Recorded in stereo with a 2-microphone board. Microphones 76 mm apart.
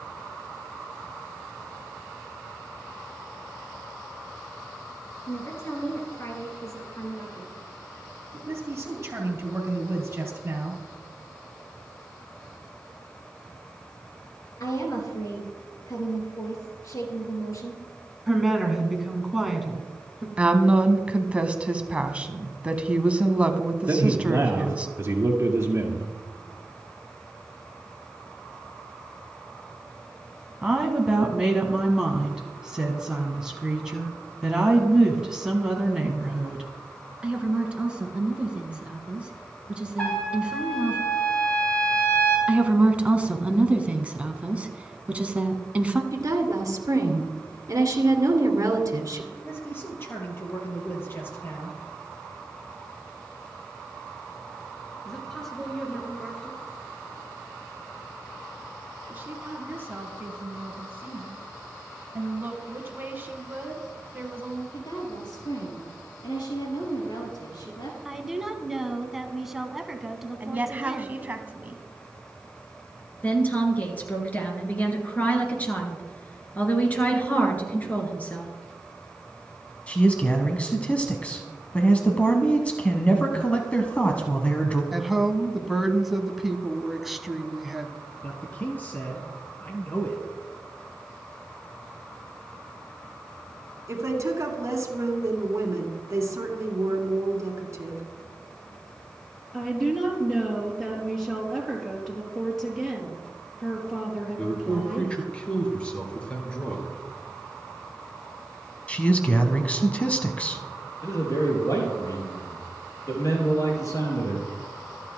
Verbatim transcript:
Never tell me that Friday isn't fun with you. It must be so charming to work in the woods just now. I am afraid, coming and forth, shaken with emotion. Her manner had become quieter. Amnon confessed his passion, that he was in love with the then sister he laughed of his. As he looked at his men. I've about made up my mind, said Simon Screecher, that I'd move to some other neighborhood. I have remarked also another thing, said Hawkins, which is that in firing off. I have remarked also another thing, said Hawkins, which is that in fact, she died last spring, and as she had no near relatives, she must be so charming to work in the woods just now. Is it possible you have not remarked it? But she thought herself facing the open sea, and look which way she would, there was only he died last spring, and as she had no near relatives, she left. I do not know that we shall ever go to the ports. And yet how she attracts me. Then Tom Gates broke down and began to cry like a child, although he tried hard to control himself. She is gathering statistics, but as the barmaids can never collect their thoughts while they are drunk. At home, the burdens of the people were extremely heavy. But the king said, I know it. If they took up less room than the women, they certainly were more decorative. I do not know that we shall ever go to the courts again, her father had replied. The poor creature killed herself with that drug. She is gathering statistics. It is a very white name, but men will like the sound of it.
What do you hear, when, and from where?
5.3 s a woman speaking: 35° left (ahead or behind), 3.5 m; by 7.5 s 55° left (ahead or behind), 4.5 m
8.3 s a man speaking: 30° right (ahead or behind), 3 m
14.6 s a woman speaking: 50° left (ahead or behind), 4 m
18.3 s a woman speaking: 5° right (ahead or behind), 1.5 m
20.4 s a woman speaking: 15° right (ahead or behind), 1.0 m
23.9 s a man speaking: 30° right (ahead or behind), 2.5 m
30.6 s a woman speaking: 10° right (ahead or behind), 1.2 m
37.2 s a woman speaking: 15° right (ahead or behind), 2.5 m
40.0 s a trumpet: 20° left (ahead or behind), 4.5 m
42.5 s a woman speaking: 20° right (ahead or behind), 1.4 m
46.1 s a woman speaking: 45° right (ahead or behind), 2.5 m
49.3 s a man speaking: 30° left (ahead or behind), 4 m
55.0 s a woman speaking: 5° left (ahead or behind), 3 m
59.1 s a woman speaking: 25° right (ahead or behind), 1.9 m
64.7 s a woman speaking: 70° left (ahead or behind), 4.5 m
68.0 s a woman speaking: 5° right (ahead or behind), 1.3 m
70.4 s a woman speaking: 25° right (ahead or behind), 1.3 m
73.2 s a woman speaking: 20° left (ahead or behind), 3 m
79.9 s a man speaking: 20° left (ahead or behind), 1.2 m
84.9 s a woman speaking: 5° right (ahead or behind), 1.0 m
88.2 s a man speaking: 25° left (ahead or behind), 1.3 m
93.9 s a woman speaking: 45° right (ahead or behind), 2 m
99.5 s a woman speaking: centre (ahead or behind), 4.5 m
104.4 s a man speaking: 15° left (ahead or behind), 3 m
108.9 s a man speaking: 20° left (ahead or behind), 1.1 m
111.0 s a man speaking: 50° left (ahead or behind), 4.5 m